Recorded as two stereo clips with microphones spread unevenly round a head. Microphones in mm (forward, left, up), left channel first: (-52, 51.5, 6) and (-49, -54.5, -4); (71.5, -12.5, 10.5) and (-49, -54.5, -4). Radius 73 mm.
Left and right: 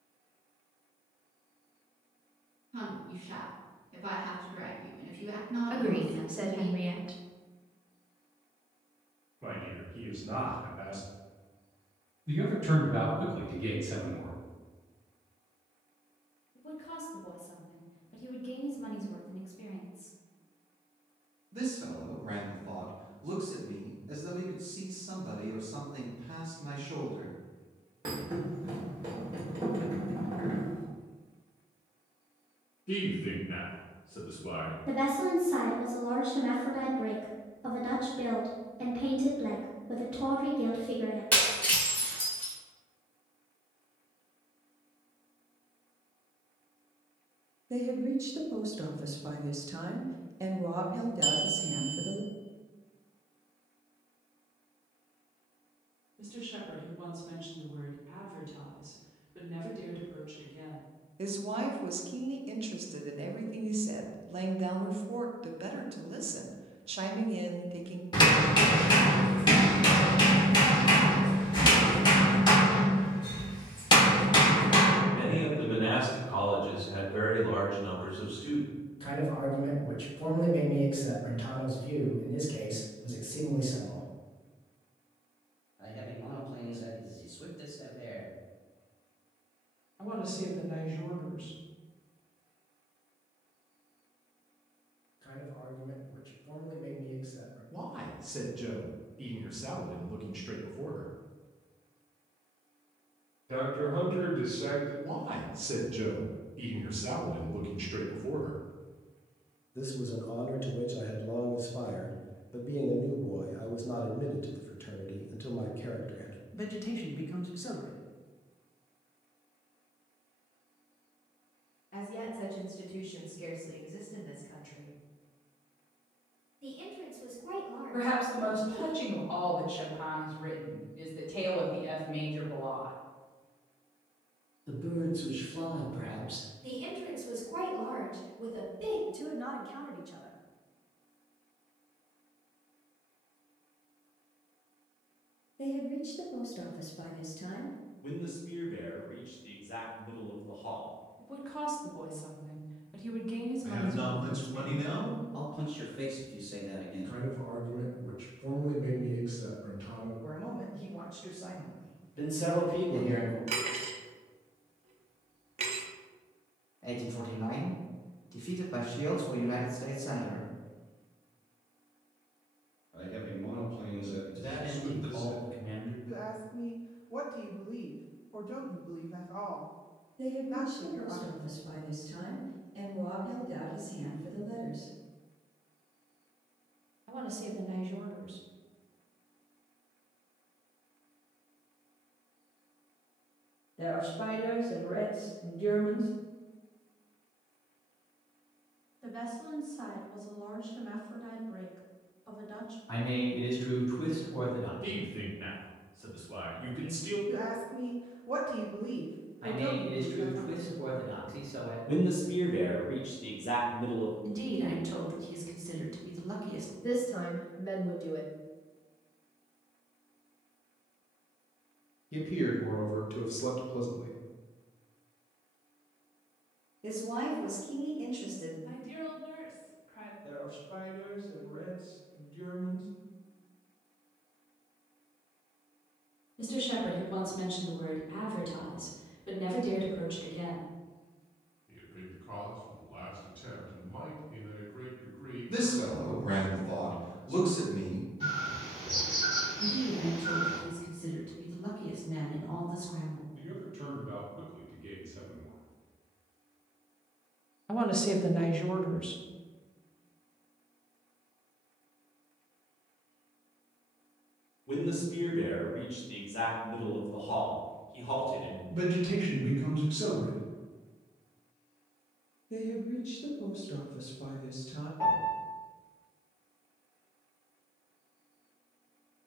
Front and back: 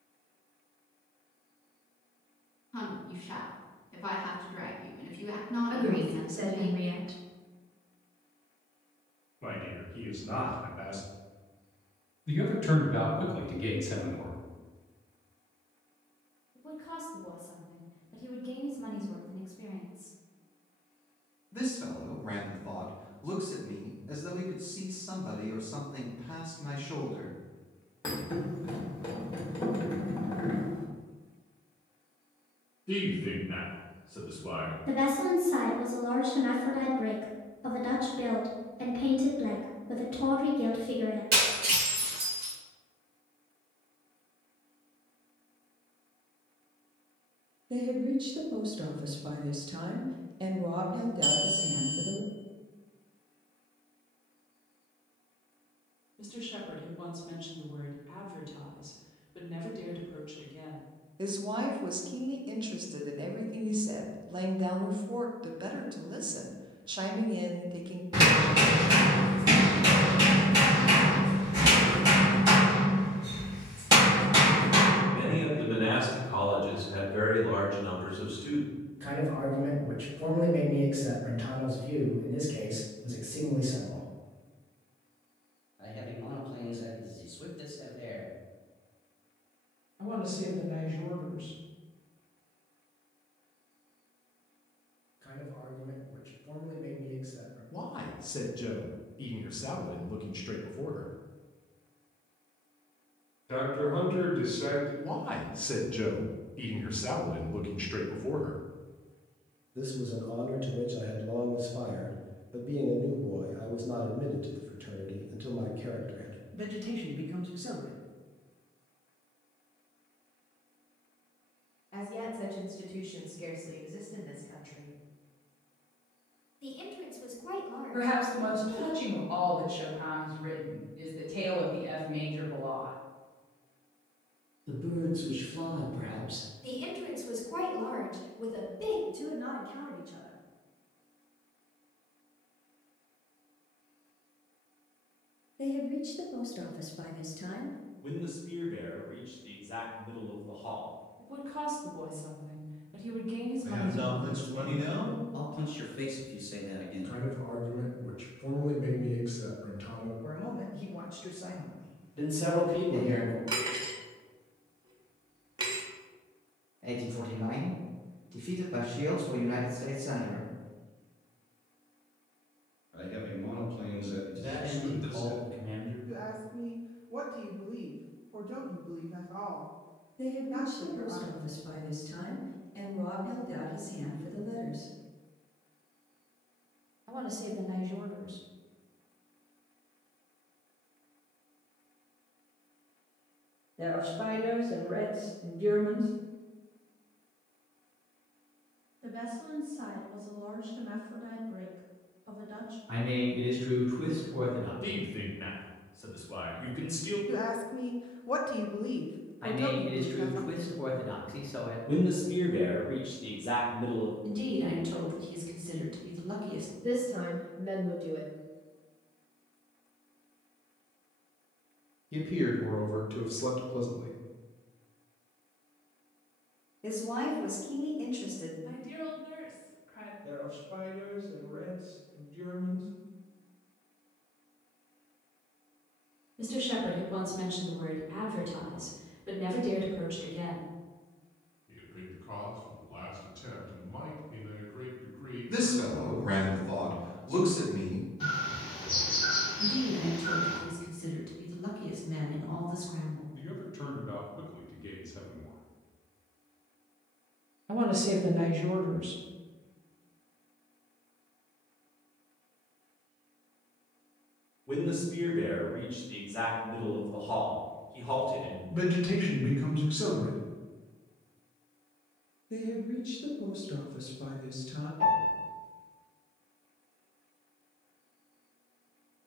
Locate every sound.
2.7 s a woman speaking: 45° right, 1.7 m
5.7 s a woman speaking: 170° right, 0.9 m
9.4 s a man speaking: 10° right, 1.4 m
12.3 s a man speaking: 15° right, 1.4 m
16.6 s a woman speaking: 90° left, 0.8 m
21.5 s a man speaking: 55° right, 0.7 m
28.0 s a thud: 30° right, 1.0 m
32.9 s a man speaking: 95° left, 0.8 m
34.9 s a woman speaking: 10° right, 1.1 m
41.3 s breaking glass: 165° left, 1.4 m
47.7 s a woman speaking: 135° right, 0.5 m
51.2 s a bell: 140° left, 1.7 m
56.2 s a woman speaking: 30° right, 1.3 m
61.2 s a woman speaking: 110° right, 0.5 m
68.1 s hammering: 130° left, 1.1 m
75.1 s a man speaking: 40° left, 1.3 m
79.0 s a man speaking: 130° left, 1.9 m
85.8 s a man speaking: 40° left, 0.8 m
90.0 s a woman speaking: 170° left, 1.9 m
95.2 s a man speaking: 80° left, 0.9 m
97.7 s a man speaking: 15° right, 0.5 m
103.5 s a man speaking: 30° right, 1.6 m
105.0 s a man speaking: 65° right, 0.7 m
109.8 s a man speaking: 150° left, 0.6 m
116.5 s a man speaking: 155° left, 0.9 m
121.9 s a woman speaking: 80° left, 0.9 m
126.6 s a woman speaking: 35° right, 1.1 m
127.9 s a woman speaking: 165° left, 1.9 m
134.7 s a man speaking: 165° left, 1.8 m
136.6 s a woman speaking: 45° right, 1.3 m
139.1 s a woman speaking: straight behind, 1.3 m
145.6 s a woman speaking: 55° left, 0.6 m
148.0 s a man speaking: 75° left, 0.9 m
151.2 s a woman speaking: straight behind, 1.1 m
153.6 s a man speaking: 170° right, 1.7 m
155.3 s a man speaking: 5° right, 1.0 m
157.0 s a man speaking: 25° right, 1.3 m
160.2 s a man speaking: 20° left, 0.7 m
162.2 s a man speaking: 80° left, 1.2 m
163.5 s cutlery clinking: 105° right, 0.5 m
166.8 s a man speaking: 150° left, 1.6 m
172.9 s a man speaking: 25° left, 1.0 m
174.3 s a man speaking: 145° left, 1.8 m
176.1 s a woman speaking: 150° left, 1.3 m
180.2 s a woman speaking: 45° right, 1.7 m
187.1 s a woman speaking: 100° right, 0.7 m
193.8 s a woman speaking: 130° left, 0.8 m
199.0 s a woman speaking: 175° left, 1.6 m
202.9 s a man speaking: 150° left, 1.6 m
204.8 s a man speaking: 45° right, 0.9 m
207.3 s a woman speaking: 40° right, 0.5 m
209.4 s a man speaking: 60° right, 0.6 m
211.9 s a man speaking: 75° left, 0.5 m
214.2 s a woman speaking: 130° right, 0.9 m
216.8 s a woman speaking: 150° left, 1.4 m
222.1 s a man speaking: 70° left, 0.6 m
226.8 s a woman speaking: 60° right, 0.8 m
228.6 s a woman speaking: 50° left, 1.0 m
230.2 s a woman speaking: 135° left, 1.8 m
236.4 s a woman speaking: 130° left, 1.9 m
241.7 s a man speaking: 15° left, 0.8 m
245.5 s a man speaking: 40° left, 1.3 m
248.2 s a bird: 30° right, 1.1 m
249.6 s a woman speaking: 10° left, 1.2 m
253.3 s a man speaking: 45° right, 0.6 m
257.7 s a woman speaking: 175° left, 0.6 m
264.7 s a man speaking: 100° left, 1.1 m
268.7 s a man speaking: 55° right, 1.0 m
272.5 s a woman speaking: 50° left, 0.6 m
275.0 s a piano: 160° left, 1.8 m